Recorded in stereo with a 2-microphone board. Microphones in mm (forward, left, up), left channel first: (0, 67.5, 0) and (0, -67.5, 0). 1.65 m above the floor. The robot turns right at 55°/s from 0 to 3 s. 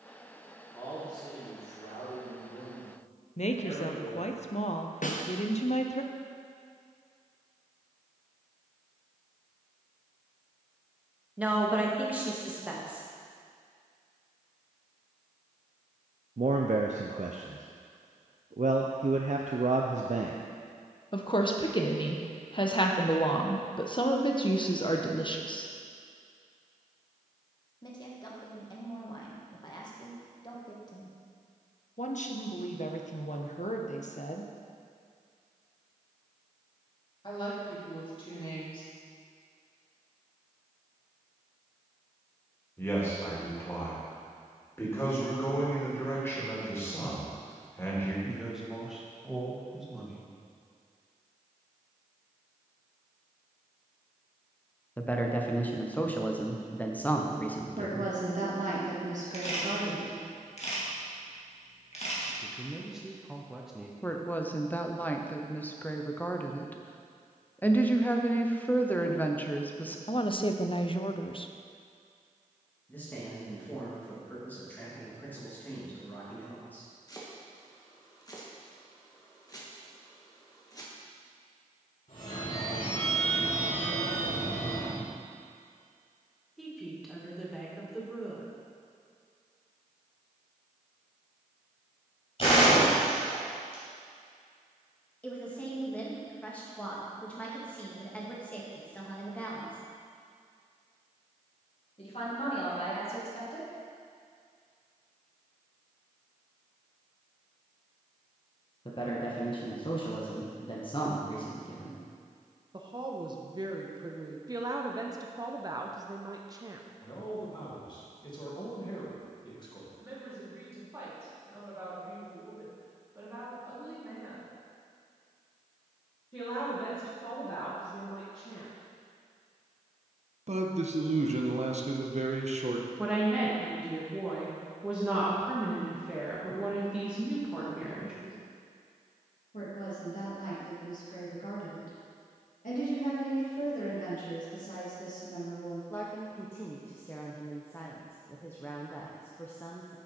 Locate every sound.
0.7 s a man speaking: 15° left, 3 m; by 4.3 s 135° left, 3 m
3.4 s a woman speaking: 55° left (ahead or behind), 0.6 m
5.0 s a snare drum: 70° left (ahead or behind), 0.8 m
11.4 s a woman speaking: 10° right (ahead or behind), 1.4 m
16.4 s a man speaking: 60° right (ahead or behind), 0.5 m
21.1 s a woman speaking: 35° left (ahead or behind), 0.7 m
27.8 s a woman speaking: 30° left (ahead or behind), 1.5 m
32.0 s a woman speaking: 60° left (ahead or behind), 0.9 m
37.2 s a woman speaking: 35° left (ahead or behind), 2.5 m
42.8 s a man speaking: 15° left (ahead or behind), 2.5 m
48.2 s a man speaking: 5° right (ahead or behind), 1.6 m
55.0 s a man speaking: 10° left (ahead or behind), 0.9 m
57.8 s a woman speaking: 65° right (ahead or behind), 2.5 m
59.3 s a camera shutter: 55° left (ahead or behind), 1.9 m
62.4 s a man speaking: 5° right (ahead or behind), 0.7 m
64.0 s a woman speaking: 15° left (ahead or behind), 0.8 m
70.1 s a woman speaking: 40° left (ahead or behind), 0.5 m
72.9 s a man speaking: 15° left (ahead or behind), 2.5 m
77.1 s chopping: 30° left (ahead or behind), 1.3 m
82.1 s a phone ringing: 75° left (ahead or behind), 3.5 m
86.6 s a woman speaking: centre (ahead or behind), 2 m
92.4 s a gunshot: 45° left (ahead or behind), 3 m
95.2 s a woman speaking: 10° left (ahead or behind), 2 m
102.0 s a woman speaking: 45° left (ahead or behind), 2.5 m
108.8 s a man speaking: 40° left (ahead or behind), 1.2 m
112.7 s a woman speaking: 35° right (ahead or behind), 1.0 m
114.5 s a woman speaking: 25° right (ahead or behind), 0.6 m
117.0 s a man speaking: 35° left (ahead or behind), 2 m
120.0 s a woman speaking: 20° right (ahead or behind), 3 m
126.3 s a woman speaking: 35° left (ahead or behind), 1.9 m
130.5 s a man speaking: 55° right (ahead or behind), 0.9 m
133.0 s a woman speaking: 10° right (ahead or behind), 1.5 m
139.5 s a woman speaking: 70° left (ahead or behind), 2.5 m
145.9 s a woman speaking: 15° left (ahead or behind), 0.8 m